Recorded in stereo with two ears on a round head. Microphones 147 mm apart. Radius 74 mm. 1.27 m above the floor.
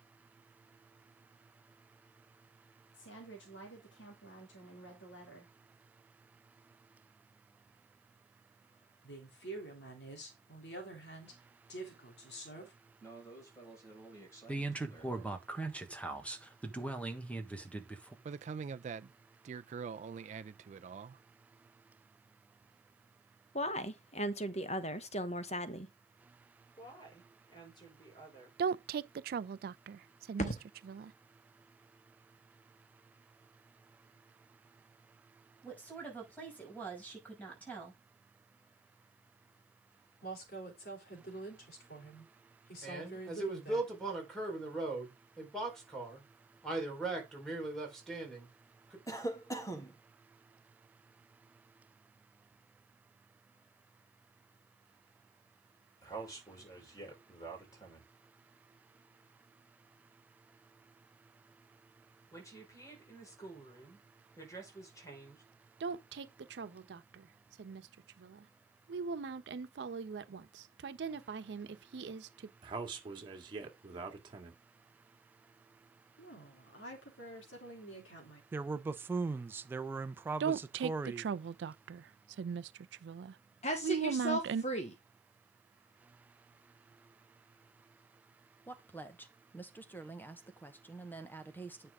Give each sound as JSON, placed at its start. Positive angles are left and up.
{"t": 2.9, "sound": "a woman speaking", "side_deg": 85, "distance_m": 2.5}
{"t": 9.0, "sound": "a woman speaking", "side_deg": 70, "distance_m": 3.0}
{"t": 13.0, "sound": "a man speaking", "side_deg": 20, "distance_m": 6.5}
{"t": 14.5, "sound": "a man speaking", "side_deg": 10, "distance_m": 1.4}
{"t": 18.2, "sound": "a man speaking", "side_deg": -45, "distance_m": 0.7}
{"t": 23.6, "sound": "a woman speaking", "side_deg": 40, "distance_m": 0.9}
{"t": 26.8, "sound": "a woman speaking", "side_deg": 30, "distance_m": 5.5}
{"t": 28.6, "sound": "a woman speaking", "side_deg": -60, "distance_m": 0.6}
{"t": 30.4, "sound": "a thud", "side_deg": 45, "distance_m": 1.0}
{"t": 35.6, "sound": "a woman speaking", "side_deg": 10, "distance_m": 6.5}
{"t": 40.2, "sound": "a woman speaking", "side_deg": 60, "distance_m": 3.5}
{"t": 42.8, "sound": "a man speaking", "side_deg": 5, "distance_m": 4.5}
{"t": 49.1, "sound": "a cough", "side_deg": 20, "distance_m": 1.6}
{"t": 56.0, "sound": "a man speaking", "side_deg": 20, "distance_m": 6.0}
{"t": 62.3, "sound": "a woman speaking", "side_deg": 20, "distance_m": 5.5}
{"t": 65.8, "sound": "a woman speaking", "side_deg": -75, "distance_m": 1.1}
{"t": 72.6, "sound": "a man speaking", "side_deg": -30, "distance_m": 2.0}
{"t": 76.2, "sound": "a woman speaking", "side_deg": 85, "distance_m": 3.0}
{"t": 78.5, "sound": "a man speaking", "side_deg": -15, "distance_m": 0.8}
{"t": 80.4, "sound": "a woman speaking", "side_deg": -75, "distance_m": 0.6}
{"t": 83.6, "sound": "a woman speaking", "side_deg": 40, "distance_m": 1.3}
{"t": 88.7, "sound": "a woman speaking", "side_deg": 10, "distance_m": 1.2}